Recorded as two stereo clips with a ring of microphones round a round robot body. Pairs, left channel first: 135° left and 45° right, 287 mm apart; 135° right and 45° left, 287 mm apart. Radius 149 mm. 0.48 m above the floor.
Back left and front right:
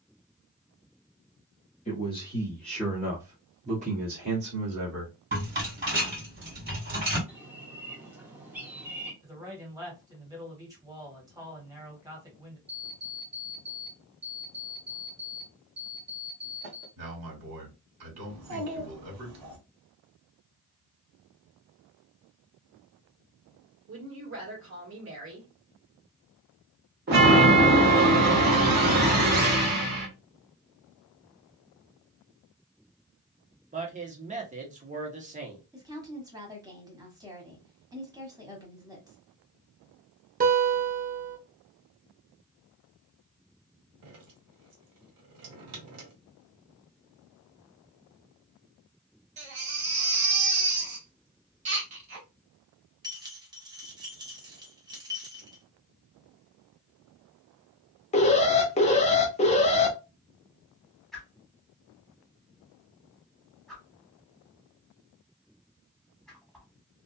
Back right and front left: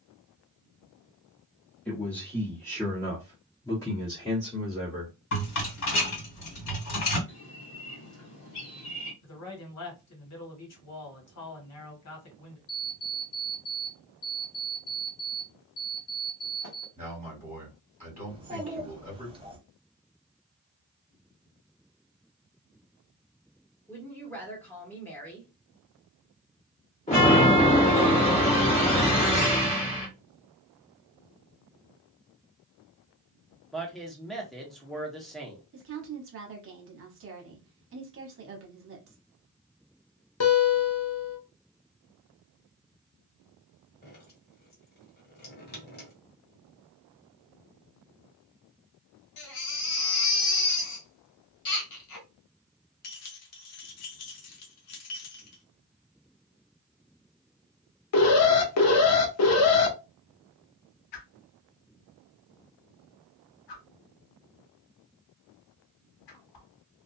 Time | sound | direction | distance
1.9 | a man speaking | 145° left | 1.4 m
5.3 | a rattle | 100° right | 1.8 m
7.3 | a bird | 125° right | 1.1 m
9.2 | a man speaking | 120° right | 1.4 m
12.7 | an alarm clock | 100° right | 1.1 m
17.0 | a man speaking | 35° right | 1.6 m
18.3 | a child speaking | 25° right | 1.3 m
23.9 | a woman speaking | 55° right | 1.4 m
27.1 | a chime | 80° right | 1.5 m
33.7 | a man speaking | 45° right | 0.8 m
35.7 | a woman speaking | 30° left | 1.1 m
40.4 | a guitar | 105° right | 0.9 m
44.0 | dripping | 80° right | 1.5 m
49.4 | a baby crying | 110° right | 1.4 m
53.0 | keys jangling | 120° right | 0.8 m
58.1 | an alarm | 160° right | 0.6 m
61.1 | a whoosh | 135° right | 0.9 m